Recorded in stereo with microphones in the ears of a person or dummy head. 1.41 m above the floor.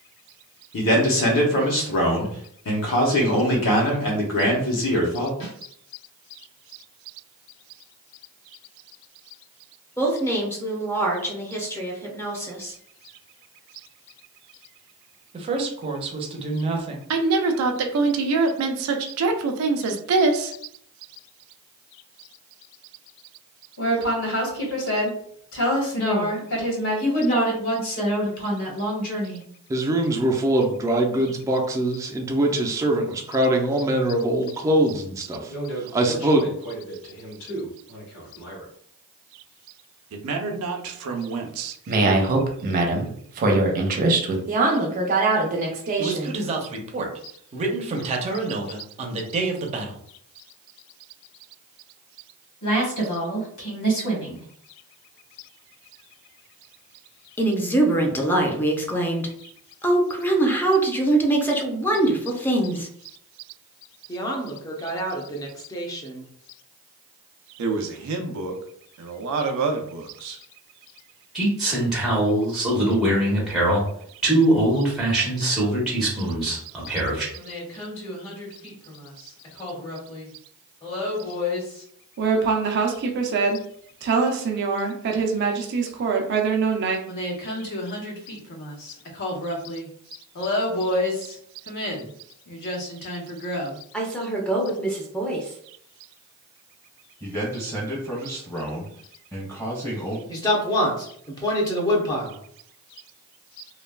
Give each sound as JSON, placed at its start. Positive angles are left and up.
{"t": 0.7, "sound": "a man speaking", "side_deg": 60, "distance_m": 0.8}
{"t": 5.4, "sound": "a snare drum", "side_deg": 75, "distance_m": 1.5}
{"t": 10.0, "sound": "a woman speaking", "side_deg": 15, "distance_m": 0.9}
{"t": 15.3, "sound": "a woman speaking", "side_deg": -30, "distance_m": 0.7}
{"t": 17.1, "sound": "a woman speaking", "side_deg": -75, "distance_m": 0.6}
{"t": 23.8, "sound": "a woman speaking", "side_deg": 75, "distance_m": 1.7}
{"t": 26.0, "sound": "a woman speaking", "side_deg": 50, "distance_m": 1.6}
{"t": 29.7, "sound": "a man speaking", "side_deg": -15, "distance_m": 0.5}
{"t": 35.4, "sound": "a man speaking", "side_deg": 75, "distance_m": 1.1}
{"t": 40.1, "sound": "a man speaking", "side_deg": -75, "distance_m": 0.6}
{"t": 41.9, "sound": "a man speaking", "side_deg": -45, "distance_m": 0.8}
{"t": 44.5, "sound": "a woman speaking", "side_deg": -45, "distance_m": 0.7}
{"t": 46.0, "sound": "a man speaking", "side_deg": -35, "distance_m": 0.7}
{"t": 52.6, "sound": "a woman speaking", "side_deg": 60, "distance_m": 1.1}
{"t": 57.4, "sound": "a woman speaking", "side_deg": 15, "distance_m": 0.5}
{"t": 64.1, "sound": "a woman speaking", "side_deg": 25, "distance_m": 0.7}
{"t": 67.6, "sound": "a man speaking", "side_deg": -75, "distance_m": 0.6}
{"t": 71.3, "sound": "a man speaking", "side_deg": -5, "distance_m": 1.0}
{"t": 77.3, "sound": "a woman speaking", "side_deg": 30, "distance_m": 1.8}
{"t": 82.2, "sound": "a woman speaking", "side_deg": -55, "distance_m": 0.6}
{"t": 87.1, "sound": "a woman speaking", "side_deg": 50, "distance_m": 0.8}
{"t": 93.9, "sound": "a woman speaking", "side_deg": 0, "distance_m": 0.7}
{"t": 97.2, "sound": "a man speaking", "side_deg": 10, "distance_m": 1.4}
{"t": 100.3, "sound": "a man speaking", "side_deg": 25, "distance_m": 1.0}